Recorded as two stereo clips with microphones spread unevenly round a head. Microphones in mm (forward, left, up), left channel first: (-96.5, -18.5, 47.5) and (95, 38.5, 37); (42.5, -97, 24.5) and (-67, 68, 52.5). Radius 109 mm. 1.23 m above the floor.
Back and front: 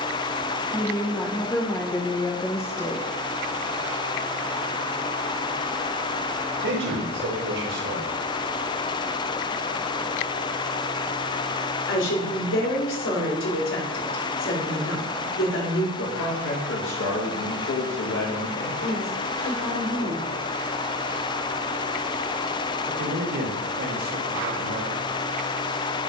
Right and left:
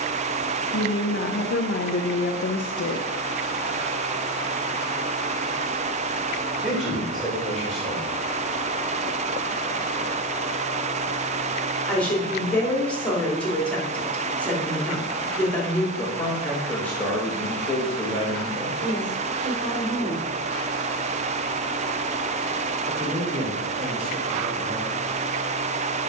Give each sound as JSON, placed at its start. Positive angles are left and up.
{"t": 0.7, "sound": "a woman speaking", "azimuth_deg": -85, "distance_m": 0.8}
{"t": 6.6, "sound": "a man speaking", "azimuth_deg": 35, "distance_m": 3.0}
{"t": 11.9, "sound": "a woman speaking", "azimuth_deg": -140, "distance_m": 3.0}
{"t": 16.0, "sound": "a man speaking", "azimuth_deg": -135, "distance_m": 2.5}
{"t": 18.8, "sound": "a woman speaking", "azimuth_deg": 175, "distance_m": 4.0}
{"t": 22.9, "sound": "a man speaking", "azimuth_deg": 60, "distance_m": 1.8}